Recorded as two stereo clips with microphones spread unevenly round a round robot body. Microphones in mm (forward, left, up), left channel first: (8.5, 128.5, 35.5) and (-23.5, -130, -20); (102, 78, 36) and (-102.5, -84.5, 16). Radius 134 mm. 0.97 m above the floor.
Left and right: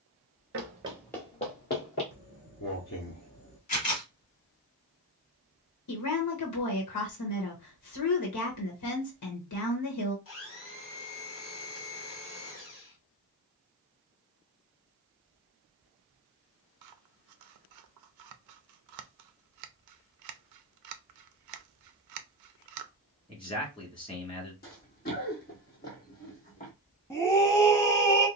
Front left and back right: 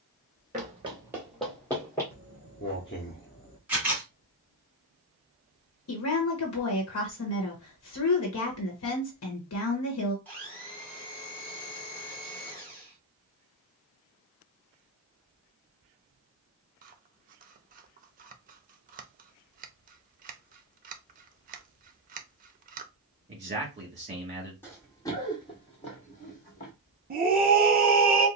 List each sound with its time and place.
0.5 s running footsteps: 100° right, 1.0 m; by 2.0 s 115° left, 2 m
2.1 s footsteps: 100° left, 1.8 m; by 3.6 s 95° left, 1.2 m
3.7 s a camera shutter: 135° left, 1.9 m
5.9 s a woman speaking: 65° left, 1.1 m
10.2 s a blender: 120° left, 1.6 m
16.8 s scissors: 85° right, 0.5 m
23.3 s a man speaking: 155° left, 1.9 m
24.6 s running footsteps: 115° left, 1.6 m; by 26.7 s 60° left, 1.2 m
27.1 s a scream: 165° left, 1.3 m